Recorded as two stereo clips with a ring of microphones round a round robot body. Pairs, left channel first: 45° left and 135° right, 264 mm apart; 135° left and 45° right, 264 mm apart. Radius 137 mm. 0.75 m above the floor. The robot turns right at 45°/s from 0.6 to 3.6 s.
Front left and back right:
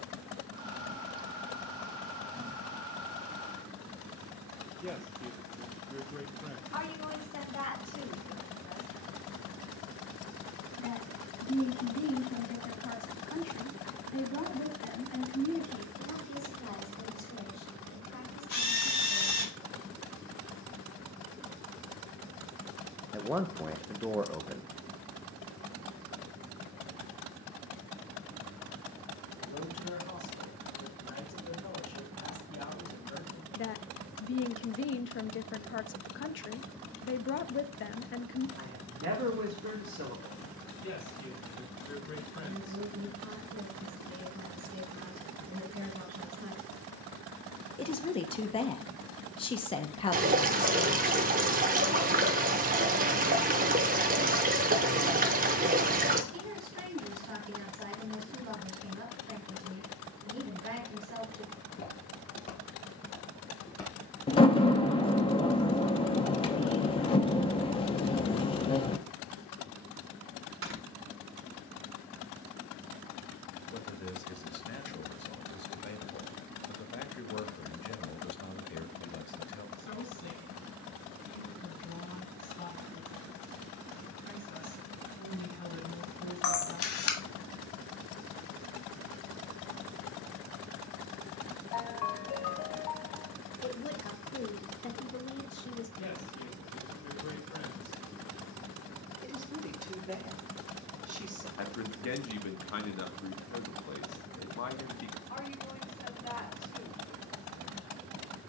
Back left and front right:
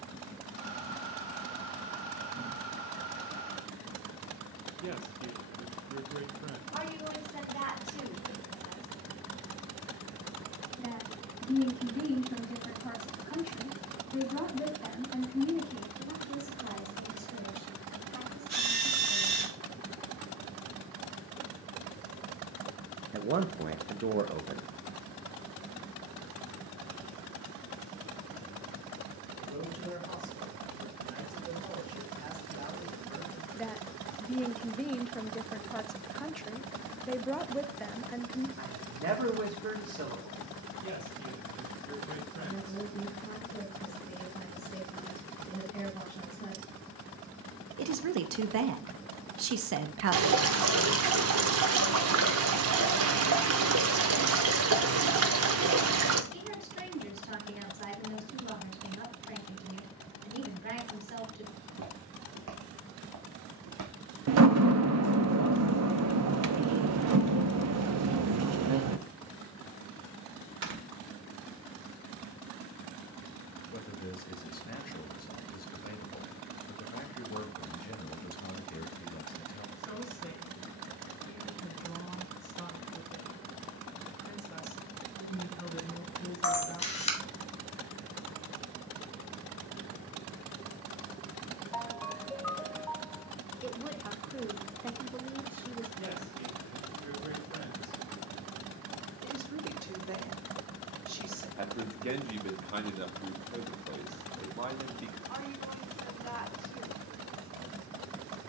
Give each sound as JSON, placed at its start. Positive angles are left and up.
{"t": 4.8, "sound": "a man speaking", "azimuth_deg": -45, "distance_m": 0.6}
{"t": 6.7, "sound": "a woman speaking", "azimuth_deg": 20, "distance_m": 3.0}
{"t": 10.8, "sound": "a woman speaking", "azimuth_deg": 40, "distance_m": 5.5}
{"t": 16.0, "sound": "a woman speaking", "azimuth_deg": 5, "distance_m": 4.5}
{"t": 18.5, "sound": "a drill", "azimuth_deg": 10, "distance_m": 4.0}
{"t": 23.1, "sound": "a man speaking", "azimuth_deg": -60, "distance_m": 0.6}
{"t": 29.4, "sound": "a man speaking", "azimuth_deg": 15, "distance_m": 3.5}
{"t": 33.5, "sound": "a woman speaking", "azimuth_deg": 50, "distance_m": 0.6}
{"t": 38.6, "sound": "a man speaking", "azimuth_deg": -90, "distance_m": 1.8}
{"t": 40.8, "sound": "a man speaking", "azimuth_deg": 5, "distance_m": 5.0}
{"t": 42.3, "sound": "a woman speaking", "azimuth_deg": -165, "distance_m": 2.0}
{"t": 47.8, "sound": "a woman speaking", "azimuth_deg": -20, "distance_m": 0.7}
{"t": 50.1, "sound": "dripping", "azimuth_deg": -75, "distance_m": 0.6}
{"t": 56.3, "sound": "a woman speaking", "azimuth_deg": -95, "distance_m": 2.5}
{"t": 61.5, "sound": "footsteps", "azimuth_deg": -10, "distance_m": 2.5}
{"t": 64.3, "sound": "a door slam", "azimuth_deg": -25, "distance_m": 0.7}
{"t": 70.6, "sound": "snoring", "azimuth_deg": -95, "distance_m": 1.8}
{"t": 73.7, "sound": "a man speaking", "azimuth_deg": 85, "distance_m": 1.1}
{"t": 79.8, "sound": "a woman speaking", "azimuth_deg": 40, "distance_m": 5.0}
{"t": 86.4, "sound": "a camera shutter", "azimuth_deg": 70, "distance_m": 1.5}
{"t": 91.7, "sound": "a ringtone", "azimuth_deg": 50, "distance_m": 0.5}
{"t": 93.6, "sound": "a woman speaking", "azimuth_deg": 35, "distance_m": 1.1}
{"t": 96.0, "sound": "a man speaking", "azimuth_deg": 15, "distance_m": 2.5}
{"t": 99.2, "sound": "a woman speaking", "azimuth_deg": -75, "distance_m": 1.7}
{"t": 101.6, "sound": "a man speaking", "azimuth_deg": 20, "distance_m": 1.2}
{"t": 105.3, "sound": "a woman speaking", "azimuth_deg": -15, "distance_m": 2.5}